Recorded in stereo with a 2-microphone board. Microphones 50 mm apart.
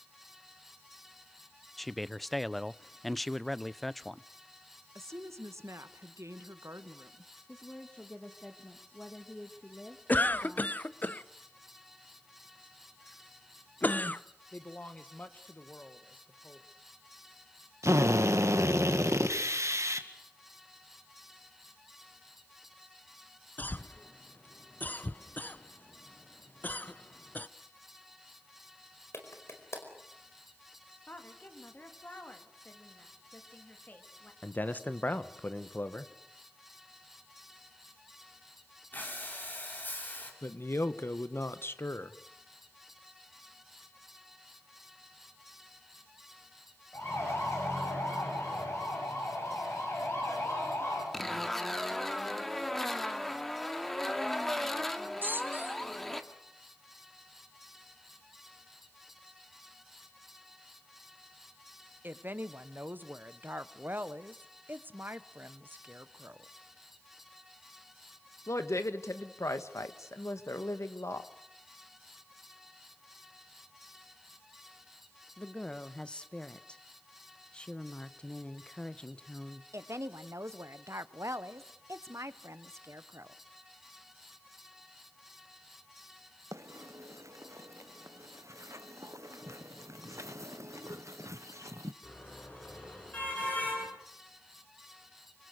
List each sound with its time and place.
1.8 s a man speaking: centre (ahead or behind), 0.5 m
5.0 s a woman speaking: 70° right (ahead or behind), 1.6 m
7.5 s a woman speaking: 20° left (ahead or behind), 1.9 m
10.1 s a cough: 35° left (ahead or behind), 0.8 m
14.5 s a woman speaking: 35° left (ahead or behind), 1.5 m
17.8 s a drill: 80° right, 2.0 m
23.6 s a cough: 40° left (ahead or behind), 0.7 m
29.1 s a clap: 65° left (ahead or behind), 4.5 m
31.1 s a woman speaking: 35° left (ahead or behind), 3 m
34.4 s a man speaking: 35° left (ahead or behind), 1.4 m
38.9 s breathing: 40° left (ahead or behind), 4.5 m
40.4 s a man speaking: 50° left (ahead or behind), 1.1 m
46.9 s a siren: 60° left (ahead or behind), 9.5 m; by 51.0 s 65° left (ahead or behind), 11.5 m
51.1 s a zipper: 5° left (ahead or behind), 1.5 m
55.2 s a squeak: 40° right (ahead or behind), 3 m
62.0 s a woman speaking: 40° right (ahead or behind), 1.1 m
68.5 s a woman speaking: 75° left (ahead or behind), 1.6 m
75.4 s a woman speaking: 20° left (ahead or behind), 1.1 m
79.7 s a woman speaking: 70° right (ahead or behind), 1.0 m
86.5 s a bird: 85° right, 1.0 m
92.0 s a car horn: 35° left (ahead or behind), 10 m